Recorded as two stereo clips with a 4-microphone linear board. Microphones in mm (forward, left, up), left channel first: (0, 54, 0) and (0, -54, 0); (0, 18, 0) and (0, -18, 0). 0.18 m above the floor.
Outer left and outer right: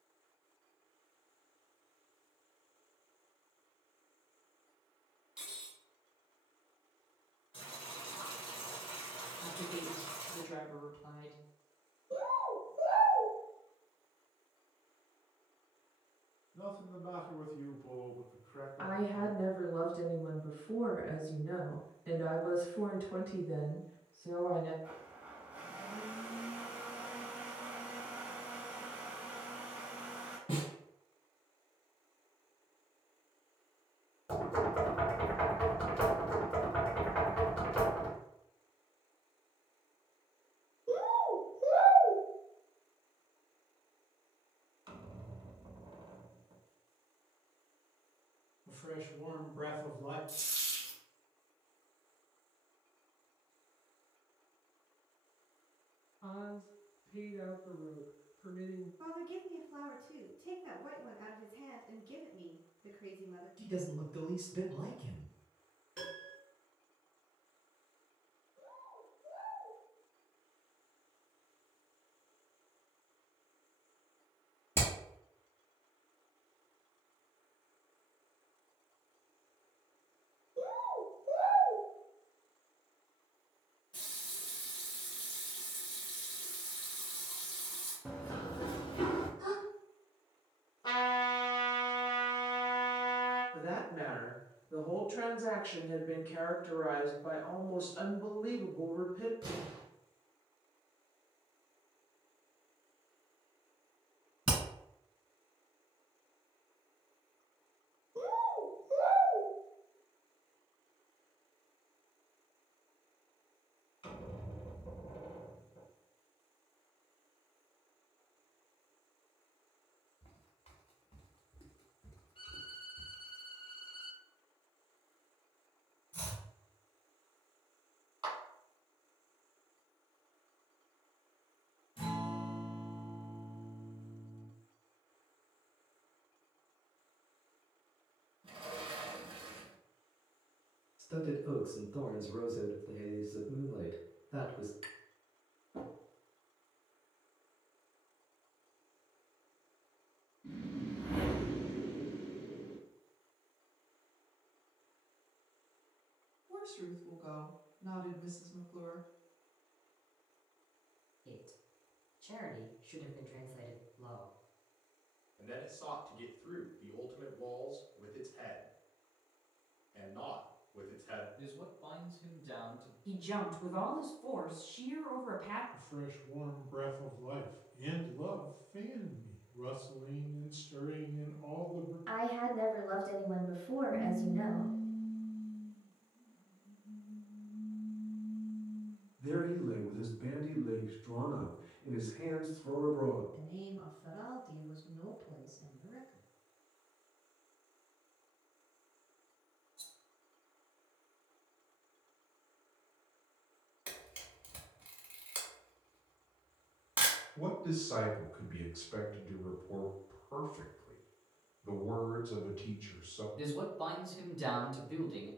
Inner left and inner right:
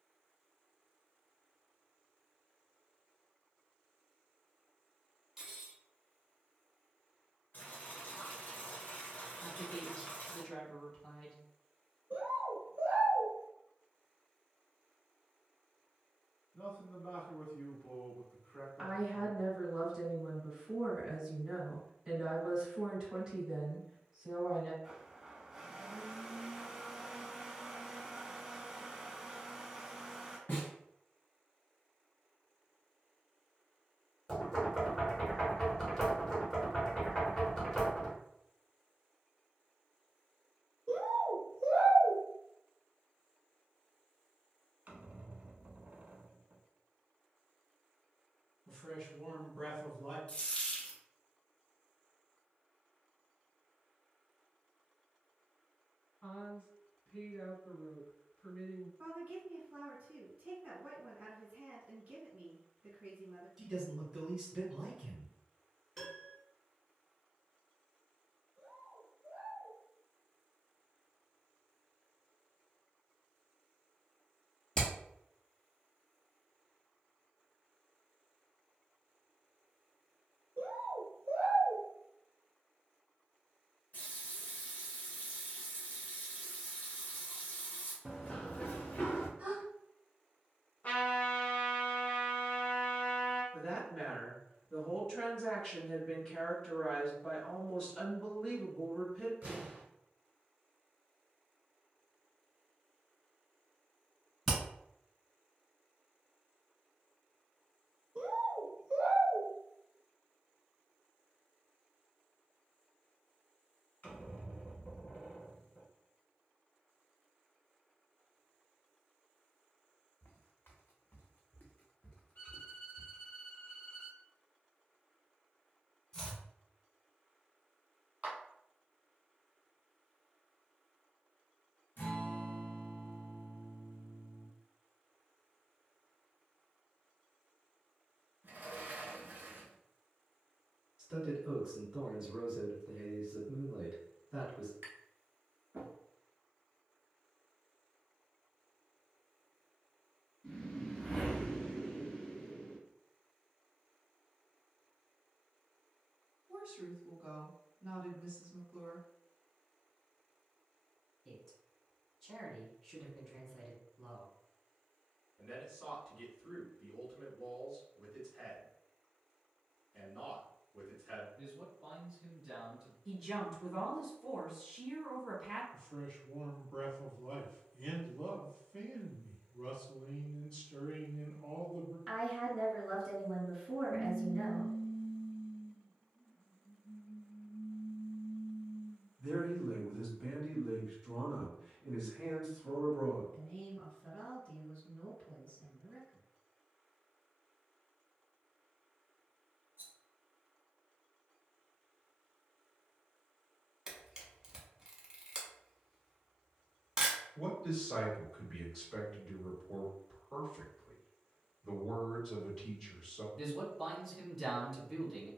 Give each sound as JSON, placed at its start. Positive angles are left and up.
{"t": 5.4, "sound": "cutlery clinking", "side_deg": -10, "distance_m": 0.9}
{"t": 7.5, "sound": "boiling", "side_deg": 55, "distance_m": 1.4}
{"t": 9.4, "sound": "a woman speaking", "side_deg": 20, "distance_m": 1.0}
{"t": 12.1, "sound": "a bird", "side_deg": -55, "distance_m": 0.9}
{"t": 16.5, "sound": "a man speaking", "side_deg": 35, "distance_m": 1.2}
{"t": 18.8, "sound": "a woman speaking", "side_deg": -20, "distance_m": 1.3}
{"t": 24.8, "sound": "a blender", "side_deg": -15, "distance_m": 0.5}
{"t": 30.5, "sound": "a snare drum", "side_deg": 60, "distance_m": 1.5}
{"t": 34.3, "sound": "knocking", "side_deg": 10, "distance_m": 1.4}
{"t": 40.9, "sound": "a bird", "side_deg": -10, "distance_m": 0.8}
{"t": 44.9, "sound": "a squeak", "side_deg": -50, "distance_m": 0.5}
{"t": 48.7, "sound": "a man speaking", "side_deg": 20, "distance_m": 1.1}
{"t": 50.3, "sound": "a dropped coin", "side_deg": 30, "distance_m": 0.7}
{"t": 56.2, "sound": "a woman speaking", "side_deg": 40, "distance_m": 1.8}
{"t": 59.0, "sound": "a woman speaking", "side_deg": -35, "distance_m": 1.7}
{"t": 63.6, "sound": "a man speaking", "side_deg": -10, "distance_m": 1.3}
{"t": 66.0, "sound": "a piano", "side_deg": 5, "distance_m": 1.2}
{"t": 68.6, "sound": "a bird", "side_deg": -40, "distance_m": 1.1}
{"t": 74.8, "sound": "hammering", "side_deg": 20, "distance_m": 0.9}
{"t": 80.6, "sound": "a bird", "side_deg": -65, "distance_m": 1.1}
{"t": 83.9, "sound": "a running tap", "side_deg": 45, "distance_m": 1.2}
{"t": 88.0, "sound": "running footsteps", "side_deg": 0, "distance_m": 0.5}
{"t": 89.4, "sound": "a gasp", "side_deg": -40, "distance_m": 0.7}
{"t": 90.8, "sound": "a trumpet", "side_deg": 45, "distance_m": 0.7}
{"t": 93.5, "sound": "a woman speaking", "side_deg": 20, "distance_m": 1.4}
{"t": 99.4, "sound": "an explosion", "side_deg": -45, "distance_m": 1.4}
{"t": 104.5, "sound": "hammering", "side_deg": -10, "distance_m": 1.6}
{"t": 108.2, "sound": "a bird", "side_deg": -25, "distance_m": 0.5}
{"t": 114.0, "sound": "a squeak", "side_deg": 50, "distance_m": 1.6}
{"t": 120.2, "sound": "footsteps", "side_deg": 80, "distance_m": 1.0}
{"t": 122.3, "sound": "a violin", "side_deg": 55, "distance_m": 1.5}
{"t": 126.1, "sound": "chopping", "side_deg": 20, "distance_m": 0.7}
{"t": 128.2, "sound": "a clap", "side_deg": -45, "distance_m": 1.0}
{"t": 132.0, "sound": "a guitar", "side_deg": 50, "distance_m": 1.3}
{"t": 138.4, "sound": "a sliding door", "side_deg": -60, "distance_m": 0.5}
{"t": 141.0, "sound": "a man speaking", "side_deg": -20, "distance_m": 1.8}
{"t": 144.8, "sound": "tapping", "side_deg": -70, "distance_m": 0.7}
{"t": 150.4, "sound": "a whoosh", "side_deg": 10, "distance_m": 1.2}
{"t": 156.5, "sound": "a woman speaking", "side_deg": -25, "distance_m": 1.1}
{"t": 161.2, "sound": "a man speaking", "side_deg": 10, "distance_m": 1.3}
{"t": 165.4, "sound": "a man speaking", "side_deg": 5, "distance_m": 1.7}
{"t": 171.4, "sound": "a man speaking", "side_deg": -20, "distance_m": 1.6}
{"t": 173.1, "sound": "a woman speaking", "side_deg": 0, "distance_m": 1.3}
{"t": 175.7, "sound": "a man speaking", "side_deg": 20, "distance_m": 1.3}
{"t": 182.1, "sound": "a woman speaking", "side_deg": -5, "distance_m": 1.9}
{"t": 183.9, "sound": "a pop", "side_deg": 20, "distance_m": 1.5}
{"t": 189.2, "sound": "a man speaking", "side_deg": 5, "distance_m": 1.6}
{"t": 193.3, "sound": "a woman speaking", "side_deg": 35, "distance_m": 1.9}
{"t": 199.8, "sound": "a rattle", "side_deg": -55, "distance_m": 0.5}
{"t": 203.9, "sound": "a camera shutter", "side_deg": -15, "distance_m": 0.7}
{"t": 207.3, "sound": "a man speaking", "side_deg": 20, "distance_m": 1.7}
{"t": 213.4, "sound": "a man speaking", "side_deg": 0, "distance_m": 1.3}